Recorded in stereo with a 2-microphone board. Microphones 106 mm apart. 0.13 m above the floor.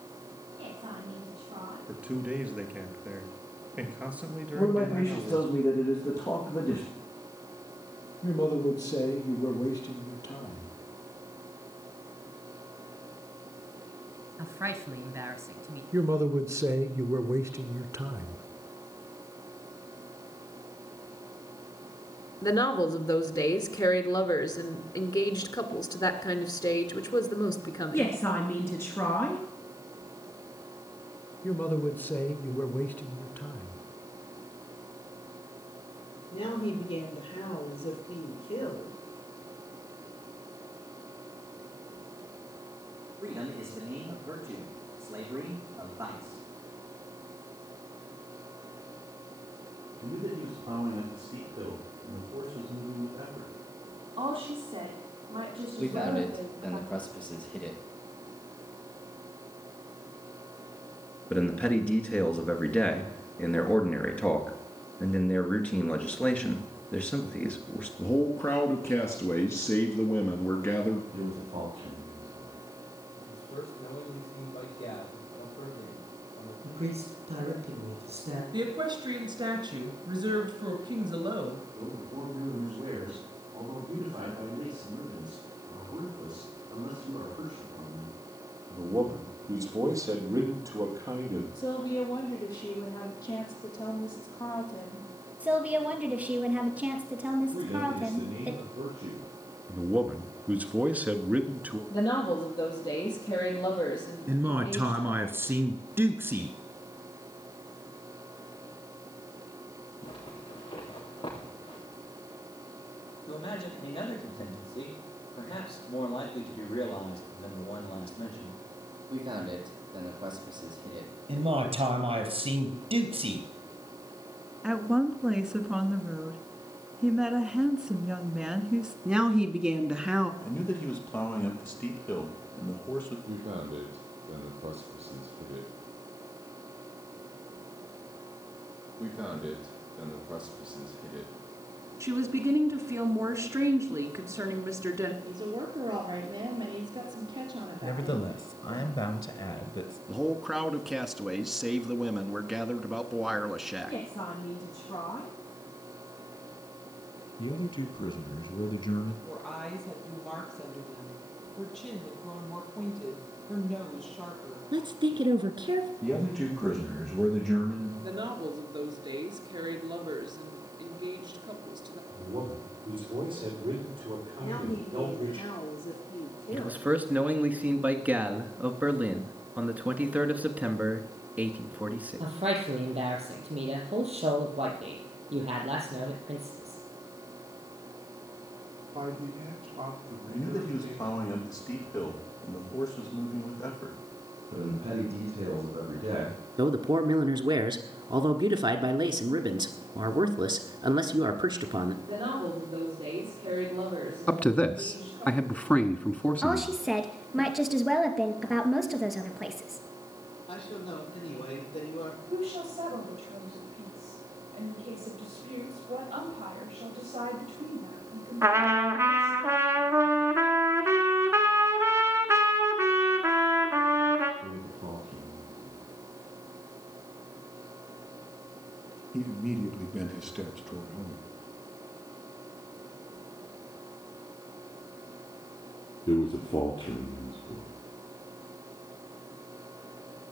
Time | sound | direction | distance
0.6 | a woman speaking | 75° right (ahead or behind) | 9 m
1.9 | a man speaking | 10° right (ahead or behind) | 2.5 m
4.5 | a man speaking | 35° left (ahead or behind) | 3.5 m
8.2 | a man speaking | 35° left (ahead or behind) | 4.5 m
14.4 | a man speaking | 25° right (ahead or behind) | 1.4 m
15.9 | a man speaking | 30° right (ahead or behind) | 1.3 m
22.4 | a woman speaking | 40° left (ahead or behind) | 1.6 m
27.9 | a woman speaking | 25° left (ahead or behind) | 2.5 m
31.4 | a man speaking | 20° left (ahead or behind) | 1.4 m
36.3 | a woman speaking | 65° left (ahead or behind) | 3 m
43.2 | a man speaking | 25° right (ahead or behind) | 6 m
50.0 | a man speaking | 55° right (ahead or behind) | 7.5 m
54.2 | a woman speaking | 55° right (ahead or behind) | 9.5 m
55.8 | a man speaking | 15° left (ahead or behind) | 3 m
61.3 | a man speaking | 15° left (ahead or behind) | 2.5 m
68.0 | a man speaking | 25° left (ahead or behind) | 1.8 m
71.1 | a man speaking | 70° right (ahead or behind) | 10 m
73.2 | a man speaking | 75° left (ahead or behind) | 6 m
76.6 | a man speaking | 75° right (ahead or behind) | 6.5 m
78.5 | a woman speaking | 45° right (ahead or behind) | 2 m
81.8 | a man speaking | 45° right (ahead or behind) | 8 m
88.7 | a man speaking | 30° right (ahead or behind) | 3.5 m
91.5 | a woman speaking | 40° left (ahead or behind) | 5.5 m
95.4 | a woman speaking | 10° right (ahead or behind) | 3 m
97.5 | a man speaking | 80° right | 9.5 m
99.7 | a man speaking | 15° right (ahead or behind) | 1.4 m
101.9 | a woman speaking | 40° left (ahead or behind) | 4 m
104.3 | a man speaking | 20° right (ahead or behind) | 1.7 m
110.0 | a zipper | 60° left (ahead or behind) | 6.5 m
113.3 | a man speaking | 55° left (ahead or behind) | 5.5 m
119.1 | a man speaking | 45° right (ahead or behind) | 4.5 m
121.3 | a man speaking | 60° right (ahead or behind) | 3 m
124.6 | a woman speaking | 5° right (ahead or behind) | 1.4 m
129.1 | a woman speaking | 5° right (ahead or behind) | 1.1 m
130.4 | a man speaking | 20° left (ahead or behind) | 3 m
133.3 | a man speaking | 75° right (ahead or behind) | 5 m
139.0 | a man speaking | 5° right (ahead or behind) | 4.5 m
142.0 | a woman speaking | 30° right (ahead or behind) | 1.9 m
145.2 | a woman speaking | 50° right (ahead or behind) | 2.5 m
147.8 | a man speaking | 45° left (ahead or behind) | 1.9 m
150.1 | a man speaking | centre (ahead or behind) | 1.1 m
153.9 | a woman speaking | 40° left (ahead or behind) | 6 m
157.4 | a man speaking | 50° left (ahead or behind) | 2.0 m
159.2 | a woman speaking | 5° left (ahead or behind) | 4 m
164.7 | a woman speaking | 45° right (ahead or behind) | 1.7 m
166.0 | a man speaking | 5° left (ahead or behind) | 4 m
168.0 | a woman speaking | 45° right (ahead or behind) | 2 m
172.1 | a man speaking | 50° right (ahead or behind) | 9.5 m
174.4 | a woman speaking | 60° left (ahead or behind) | 6.5 m
176.5 | a man speaking | 15° right (ahead or behind) | 1.5 m
182.2 | a man speaking | 75° right (ahead or behind) | 6 m
188.9 | a man speaking | 55° right (ahead or behind) | 4.5 m
190.3 | a man speaking | 35° left (ahead or behind) | 5 m
194.5 | a man speaking | 75° right (ahead or behind) | 7.5 m
196.6 | a man speaking | 45° right (ahead or behind) | 1.5 m
202.0 | a woman speaking | 50° right (ahead or behind) | 9.5 m
204.3 | a man speaking | 15° left (ahead or behind) | 1.0 m
206.4 | a woman speaking | centre (ahead or behind) | 2.5 m
210.5 | a man speaking | 65° left (ahead or behind) | 6.5 m
212.3 | a woman speaking | 70° right (ahead or behind) | 10 m
218.4 | a trumpet | 25° right (ahead or behind) | 1.9 m
224.4 | a man speaking | 75° right (ahead or behind) | 4 m
229.1 | a man speaking | centre (ahead or behind) | 2.5 m
236.1 | a man speaking | 50° left (ahead or behind) | 1.9 m